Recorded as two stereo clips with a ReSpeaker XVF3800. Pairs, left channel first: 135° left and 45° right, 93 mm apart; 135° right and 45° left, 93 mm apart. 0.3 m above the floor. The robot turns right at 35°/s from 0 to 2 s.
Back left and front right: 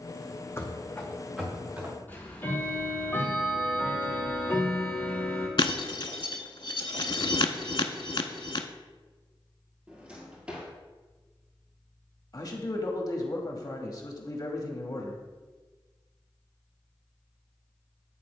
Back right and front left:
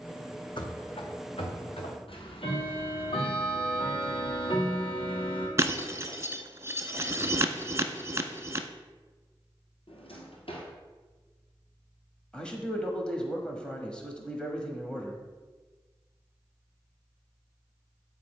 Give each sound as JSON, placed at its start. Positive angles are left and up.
{"t": 0.6, "sound": "running footsteps", "azimuth_deg": -160, "distance_m": 1.0}
{"t": 2.1, "sound": "ticking", "azimuth_deg": -155, "distance_m": 1.6}
{"t": 5.6, "sound": "breaking glass", "azimuth_deg": 105, "distance_m": 0.5}
{"t": 9.9, "sound": "a drawer", "azimuth_deg": -120, "distance_m": 1.8}
{"t": 12.3, "sound": "a man speaking", "azimuth_deg": 150, "distance_m": 1.2}